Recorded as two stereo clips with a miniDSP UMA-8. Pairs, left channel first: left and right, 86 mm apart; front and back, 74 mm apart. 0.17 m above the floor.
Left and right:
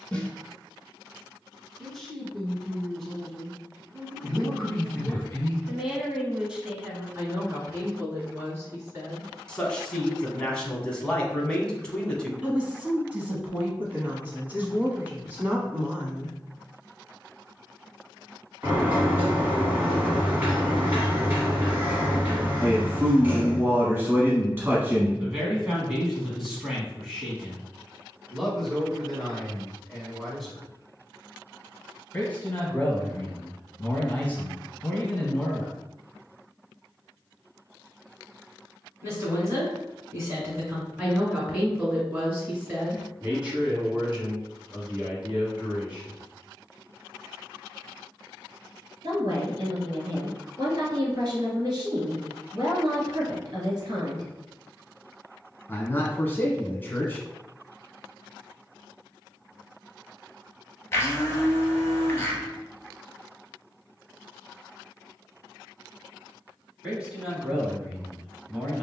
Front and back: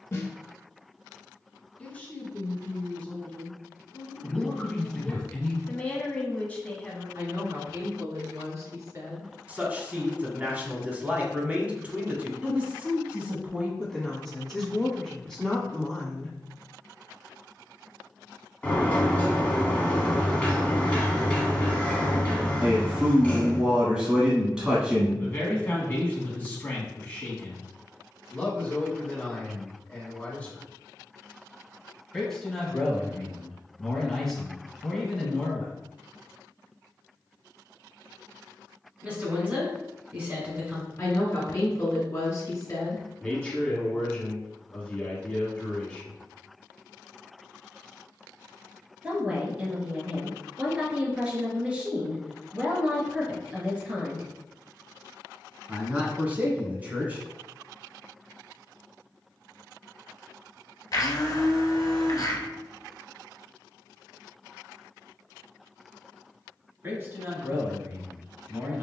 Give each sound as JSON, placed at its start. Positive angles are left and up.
{"t": 0.1, "sound": "a snare drum", "azimuth_deg": 20, "distance_m": 1.3}
{"t": 1.8, "sound": "a woman speaking", "azimuth_deg": 15, "distance_m": 1.1}
{"t": 4.2, "sound": "a man speaking", "azimuth_deg": 65, "distance_m": 1.4}
{"t": 5.7, "sound": "a woman speaking", "azimuth_deg": -25, "distance_m": 1.0}
{"t": 7.2, "sound": "a woman speaking", "azimuth_deg": -145, "distance_m": 1.9}
{"t": 9.5, "sound": "a man speaking", "azimuth_deg": 150, "distance_m": 1.0}
{"t": 12.4, "sound": "a woman speaking", "azimuth_deg": -135, "distance_m": 1.1}
{"t": 13.8, "sound": "a woman speaking", "azimuth_deg": -70, "distance_m": 1.1}
{"t": 18.6, "sound": "a sliding door", "azimuth_deg": -50, "distance_m": 1.3}
{"t": 22.6, "sound": "a man speaking", "azimuth_deg": -115, "distance_m": 1.2}
{"t": 25.2, "sound": "a man speaking", "azimuth_deg": -15, "distance_m": 1.1}
{"t": 28.3, "sound": "a man speaking", "azimuth_deg": 5, "distance_m": 1.3}
{"t": 32.1, "sound": "a man speaking", "azimuth_deg": 75, "distance_m": 1.4}
{"t": 39.0, "sound": "a woman speaking", "azimuth_deg": -120, "distance_m": 1.9}
{"t": 41.0, "sound": "a woman speaking", "azimuth_deg": -15, "distance_m": 2.0}
{"t": 43.2, "sound": "a man speaking", "azimuth_deg": -35, "distance_m": 1.6}
{"t": 49.0, "sound": "a woman speaking", "azimuth_deg": -115, "distance_m": 1.6}
{"t": 55.7, "sound": "a man speaking", "azimuth_deg": 135, "distance_m": 1.5}
{"t": 60.9, "sound": "a blender", "azimuth_deg": 30, "distance_m": 1.1}
{"t": 66.8, "sound": "a man speaking", "azimuth_deg": -155, "distance_m": 1.6}